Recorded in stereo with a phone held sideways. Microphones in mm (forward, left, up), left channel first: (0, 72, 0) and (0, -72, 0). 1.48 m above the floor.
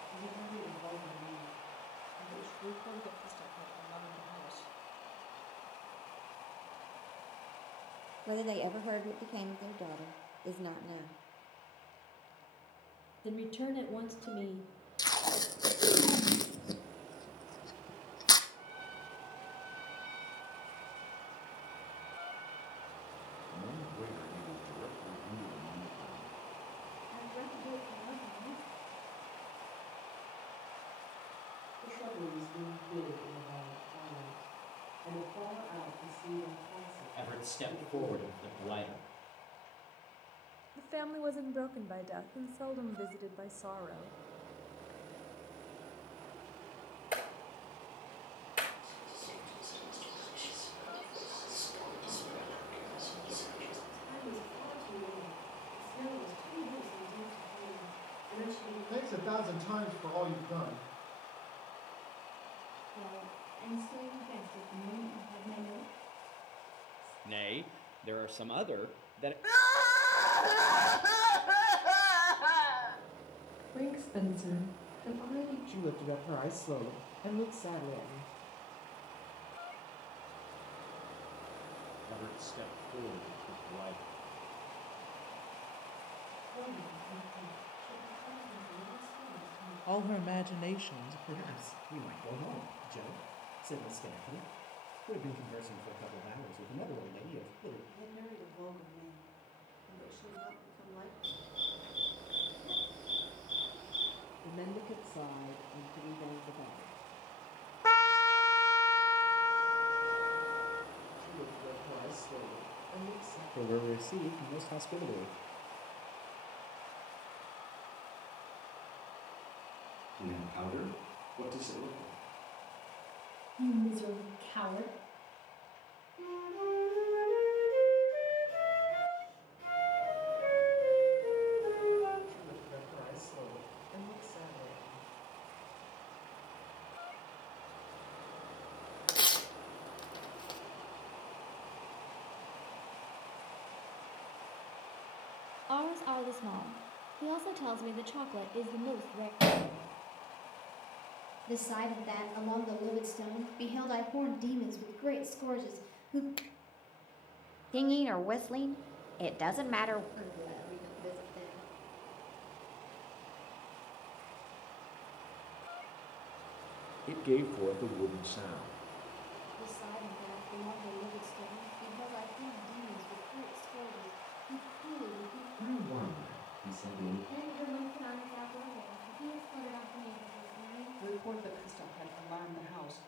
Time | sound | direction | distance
0.1 | a woman speaking | 30° left (ahead or behind) | 3 m
2.6 | a woman speaking | 45° left (ahead or behind) | 1.5 m
8.3 | a woman speaking | 40° right (ahead or behind) | 0.7 m
13.2 | a woman speaking | 40° left (ahead or behind) | 1.3 m
15.0 | tape being pulled | 25° left (ahead or behind) | 0.6 m
18.5 | a trumpet | 25° right (ahead or behind) | 5 m
23.5 | a man speaking | 15° right (ahead or behind) | 1.0 m
27.1 | a woman speaking | 85° left | 2 m
31.8 | a woman speaking | 30° right (ahead or behind) | 3.5 m
37.1 | a man speaking | 55° left (ahead or behind) | 2 m
40.8 | a woman speaking | 20° right (ahead or behind) | 0.6 m
47.1 | a clap | 75° left (ahead or behind) | 4 m
48.8 | whispering | 65° right (ahead or behind) | 3 m
53.9 | a woman speaking | 75° left (ahead or behind) | 4 m
58.9 | a man speaking | 30° right (ahead or behind) | 2.5 m
62.9 | a woman speaking | 40° right (ahead or behind) | 5 m
67.2 | a man speaking | 55° right (ahead or behind) | 0.5 m
69.4 | crying | 20° left (ahead or behind) | 0.8 m
73.7 | a woman speaking | centre (ahead or behind) | 1.9 m
75.7 | a man speaking | 40° left (ahead or behind) | 0.7 m
82.1 | a man speaking | 25° right (ahead or behind) | 1.1 m
86.5 | a woman speaking | 80° right | 4.5 m
89.9 | a woman speaking | 70° left (ahead or behind) | 0.5 m
91.3 | a man speaking | 75° left (ahead or behind) | 1.2 m
97.9 | a woman speaking | 30° left (ahead or behind) | 3 m
101.2 | a dog barking | 55° right (ahead or behind) | 5 m
104.4 | a woman speaking | 80° left | 0.7 m
107.8 | a trumpet | 20° left (ahead or behind) | 0.6 m
111.2 | a man speaking | 80° right | 2 m
113.5 | a man speaking | 65° left (ahead or behind) | 0.8 m
120.2 | a man speaking | 75° right (ahead or behind) | 2 m
123.6 | a woman speaking | 65° right (ahead or behind) | 3 m
126.2 | a flute | 55° right (ahead or behind) | 6 m
132.3 | a man speaking | 85° left | 2.5 m
139.1 | tearing paper | 35° left (ahead or behind) | 0.9 m
145.7 | a woman speaking | 45° right (ahead or behind) | 0.7 m
149.4 | hammering | 40° right (ahead or behind) | 4 m
151.5 | a woman speaking | 70° left (ahead or behind) | 2 m
156.4 | a finger snap | 35° left (ahead or behind) | 0.5 m
157.7 | a woman speaking | 10° left (ahead or behind) | 0.8 m
160.2 | a woman speaking | 70° right (ahead or behind) | 1.0 m
167.1 | a man speaking | 10° left (ahead or behind) | 0.8 m
169.6 | a woman speaking | 30° left (ahead or behind) | 1.8 m
175.6 | a man speaking | 70° right (ahead or behind) | 5 m
177.3 | a woman speaking | 35° left (ahead or behind) | 2 m
181.0 | a woman speaking | 50° left (ahead or behind) | 3 m